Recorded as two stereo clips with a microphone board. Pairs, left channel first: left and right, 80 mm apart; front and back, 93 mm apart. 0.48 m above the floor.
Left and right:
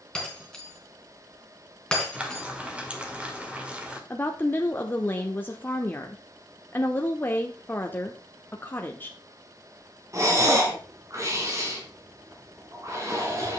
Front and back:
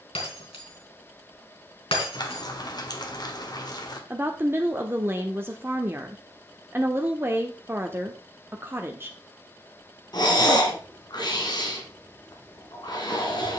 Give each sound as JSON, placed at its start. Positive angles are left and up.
{"t": 0.1, "sound": "breaking glass", "azimuth_deg": 5, "distance_m": 4.0}
{"t": 2.1, "sound": "frying", "azimuth_deg": -20, "distance_m": 1.5}
{"t": 4.1, "sound": "a woman speaking", "azimuth_deg": 135, "distance_m": 0.8}
{"t": 10.1, "sound": "breathing", "azimuth_deg": -40, "distance_m": 2.5}